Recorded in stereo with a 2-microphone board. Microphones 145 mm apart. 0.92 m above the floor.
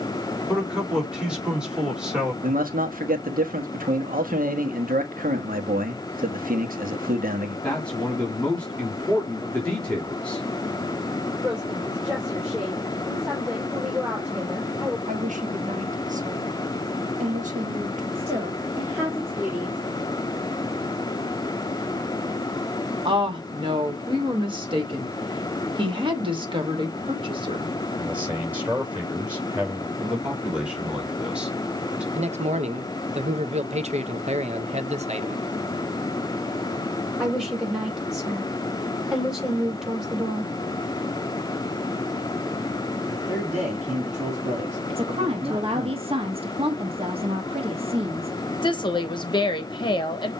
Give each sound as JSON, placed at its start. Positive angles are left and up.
{"t": 0.5, "sound": "a man speaking", "side_deg": -5, "distance_m": 3.0}
{"t": 2.4, "sound": "a man speaking", "side_deg": -75, "distance_m": 1.1}
{"t": 7.6, "sound": "a man speaking", "side_deg": 10, "distance_m": 2.5}
{"t": 11.4, "sound": "a woman speaking", "side_deg": -10, "distance_m": 2.5}
{"t": 15.1, "sound": "a woman speaking", "side_deg": -60, "distance_m": 1.6}
{"t": 18.1, "sound": "a woman speaking", "side_deg": -15, "distance_m": 2.0}
{"t": 23.1, "sound": "a woman speaking", "side_deg": -35, "distance_m": 2.0}
{"t": 28.0, "sound": "a man speaking", "side_deg": -10, "distance_m": 4.5}
{"t": 30.0, "sound": "a man speaking", "side_deg": -10, "distance_m": 2.5}
{"t": 32.1, "sound": "a man speaking", "side_deg": -50, "distance_m": 0.7}
{"t": 37.2, "sound": "a woman speaking", "side_deg": -5, "distance_m": 3.5}
{"t": 43.1, "sound": "a man speaking", "side_deg": -15, "distance_m": 2.0}
{"t": 44.9, "sound": "a woman speaking", "side_deg": -40, "distance_m": 1.3}
{"t": 48.6, "sound": "a woman speaking", "side_deg": 35, "distance_m": 1.0}